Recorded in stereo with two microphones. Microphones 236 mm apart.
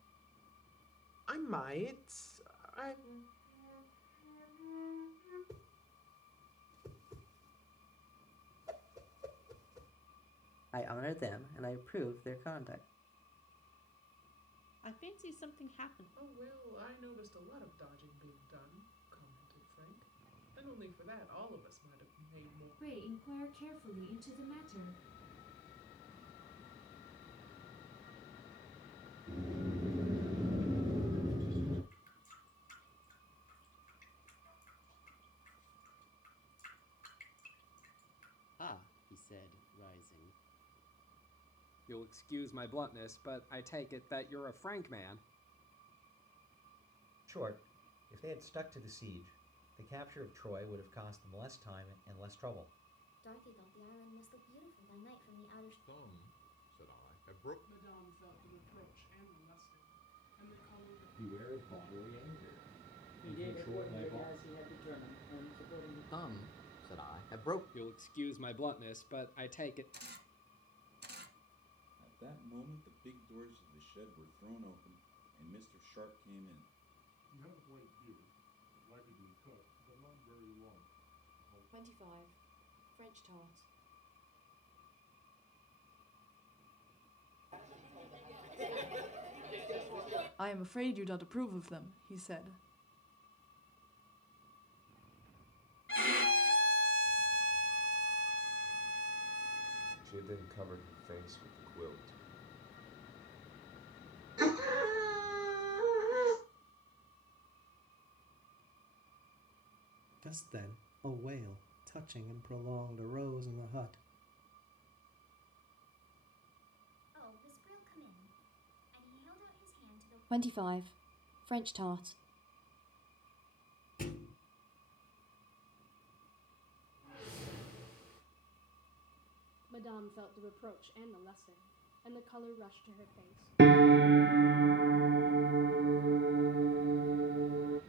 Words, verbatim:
I might. I... I honor them, and I approve their conduct. I fancy something happened. Oh, well, I noticed a lot of dodging being done, commented Frank. And only for that, all of us might have made more. Pray inquire carefully into the matter. Ah, he said, rising. You'll excuse my bluntness, but I take it that you're a Frank man. Short, if they had stuck to the siege, the capture of Troy would have cost them less time and less trouble. Dorothy thought the island must look beautiful by night from the outer... Some, said I, have broke... Madame felt the reproach and the lusting, and the color... Beware of bodily anger. He did accordingly as he had determined, and supporting the... Some, said I, have broke... You'll excuse my bluntness, but I take it... At that moment, the big doors of the shed were thrown open, and Mister Sharp came in. He had a white beard, raggedly cut, but not very long. Like Twenty-five. French tart. I am afraid you don't approve of them, he said. She had then covered her face with the quilt. Just then, a wail, touching and prolonged, arose in the hut. Oh, Miss Brill, come in. And he held out his hand to the... Twenty-five. French tart. Madame felt the reproach and the lusting, and the color rushed to her face.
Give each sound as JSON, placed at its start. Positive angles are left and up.
{"t": 1.3, "sound": "a woman speaking", "side_deg": 0, "distance_m": 1.4}
{"t": 3.0, "sound": "a flute", "side_deg": 35, "distance_m": 2.5}
{"t": 5.5, "sound": "a whoosh", "side_deg": -15, "distance_m": 2.0}
{"t": 10.7, "sound": "a man speaking", "side_deg": 10, "distance_m": 1.1}
{"t": 14.8, "sound": "a woman speaking", "side_deg": 30, "distance_m": 1.0}
{"t": 16.2, "sound": "a woman speaking", "side_deg": -70, "distance_m": 2.5}
{"t": 22.8, "sound": "a woman speaking", "side_deg": 0, "distance_m": 6.0}
{"t": 29.3, "sound": "a sliding door", "side_deg": -15, "distance_m": 5.5}
{"t": 31.9, "sound": "a running tap", "side_deg": 35, "distance_m": 5.5}
{"t": 38.6, "sound": "a woman speaking", "side_deg": 35, "distance_m": 0.8}
{"t": 41.9, "sound": "a man speaking", "side_deg": 10, "distance_m": 0.8}
{"t": 47.3, "sound": "a man speaking", "side_deg": -15, "distance_m": 2.0}
{"t": 53.2, "sound": "a woman speaking", "side_deg": 50, "distance_m": 2.0}
{"t": 55.9, "sound": "a man speaking", "side_deg": 50, "distance_m": 1.4}
{"t": 57.7, "sound": "a woman speaking", "side_deg": 40, "distance_m": 4.5}
{"t": 61.2, "sound": "a man speaking", "side_deg": 20, "distance_m": 5.5}
{"t": 63.2, "sound": "a man speaking", "side_deg": 35, "distance_m": 1.5}
{"t": 66.1, "sound": "a man speaking", "side_deg": 20, "distance_m": 1.1}
{"t": 67.7, "sound": "a man speaking", "side_deg": 35, "distance_m": 0.8}
{"t": 69.9, "sound": "a camera shutter", "side_deg": -45, "distance_m": 1.3}
{"t": 72.0, "sound": "a man speaking", "side_deg": -30, "distance_m": 1.9}
{"t": 77.3, "sound": "a man speaking", "side_deg": -15, "distance_m": 5.5}
{"t": 81.7, "sound": "a woman speaking", "side_deg": -30, "distance_m": 1.7}
{"t": 87.5, "sound": "laughter", "side_deg": -30, "distance_m": 1.4}
{"t": 90.4, "sound": "a woman speaking", "side_deg": 0, "distance_m": 1.0}
{"t": 95.9, "sound": "a violin", "side_deg": 60, "distance_m": 1.7}
{"t": 100.0, "sound": "a man speaking", "side_deg": -15, "distance_m": 2.0}
{"t": 104.4, "sound": "a scream", "side_deg": -20, "distance_m": 6.5}
{"t": 110.2, "sound": "a man speaking", "side_deg": -35, "distance_m": 1.2}
{"t": 117.1, "sound": "a woman speaking", "side_deg": -55, "distance_m": 2.5}
{"t": 120.3, "sound": "a woman speaking", "side_deg": -20, "distance_m": 0.7}
{"t": 124.0, "sound": "a thud", "side_deg": 35, "distance_m": 1.8}
{"t": 127.0, "sound": "a whoosh", "side_deg": 10, "distance_m": 6.5}
{"t": 129.7, "sound": "a woman speaking", "side_deg": -20, "distance_m": 1.0}
{"t": 133.6, "sound": "a piano", "side_deg": -50, "distance_m": 0.5}